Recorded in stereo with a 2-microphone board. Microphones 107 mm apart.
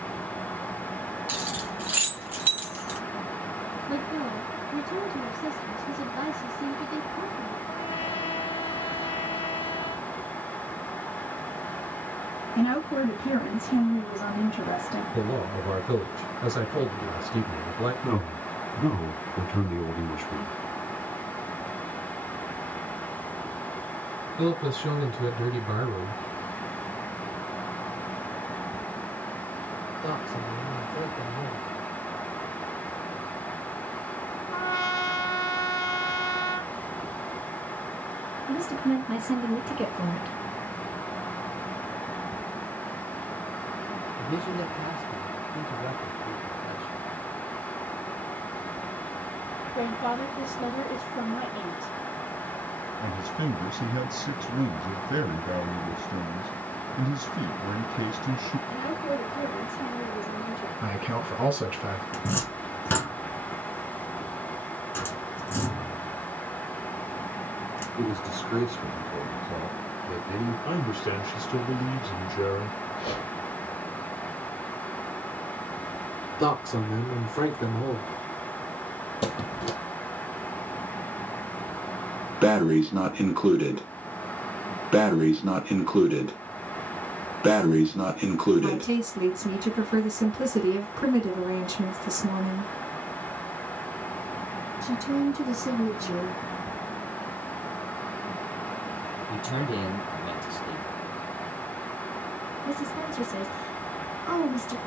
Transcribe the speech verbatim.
But Bill, you told your sisters whose advice you seemed to think perfect. In outward appearance, Henry was uninteresting. The law of our village, as I told you last evening, the black... No, no, returned the old Englishman. Philip was shown into a dirty bar room. I disappointed by sending the ticket for it. The vision that passed me interrupted the reflection. Grandfather, this letter is from my aunt. On his fingers he had six rings of very valuable stones, and his feet were encased in shoes. In outward appearance, Henry was uninteresting. I account for all such facts. It is disgraceful, he told himself, that any... I understand she still believes in Jerry. Dox on them and frank them home. Batteries not included. Batteries not included. Batteries not included. My taste leads me to prefer the simplicity of primitive arrangements this morning. She turned to the salute you. He turned in and went to sleep. Missus Spencer says, "Oh, Mister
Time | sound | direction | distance
1.3 | keys jangling | 20° right (ahead or behind) | 1.2 m
3.9 | a woman speaking | 40° right (ahead or behind) | 2 m
7.7 | a trumpet | 70° left (ahead or behind) | 1.7 m
12.6 | a woman speaking | 55° left (ahead or behind) | 2.5 m
15.1 | a man speaking | 40° right (ahead or behind) | 1.8 m
18.0 | a man speaking | 5° left (ahead or behind) | 1.4 m
24.4 | a man speaking | 35° right (ahead or behind) | 1.9 m
30.0 | a man speaking | 60° left (ahead or behind) | 2.5 m
34.5 | a trumpet | 35° left (ahead or behind) | 0.5 m
38.5 | a woman speaking | 10° right (ahead or behind) | 1.8 m
44.2 | a man speaking | 45° left (ahead or behind) | 3 m
49.7 | a woman speaking | 50° left (ahead or behind) | 2.5 m
53.0 | a man speaking | 45° right (ahead or behind) | 1.7 m
58.7 | a woman speaking | 45° left (ahead or behind) | 2.5 m
60.8 | a man speaking | 15° right (ahead or behind) | 1.1 m
62.1 | a cupboard door | 20° left (ahead or behind) | 0.8 m
68.0 | a man speaking | 30° right (ahead or behind) | 1.7 m
70.7 | a man speaking | 45° left (ahead or behind) | 2.5 m
73.0 | a whoosh | 55° left (ahead or behind) | 2.5 m
76.4 | a man speaking | 40° left (ahead or behind) | 2.5 m
79.2 | a squeak | 60° left (ahead or behind) | 0.7 m
82.4 | breathing | 15° right (ahead or behind) | 1.0 m
88.6 | a woman speaking | 40° right (ahead or behind) | 2 m
94.8 | a woman speaking | 30° right (ahead or behind) | 1.7 m
99.3 | a man speaking | 50° left (ahead or behind) | 2.5 m
102.7 | a woman speaking | 30° right (ahead or behind) | 1.6 m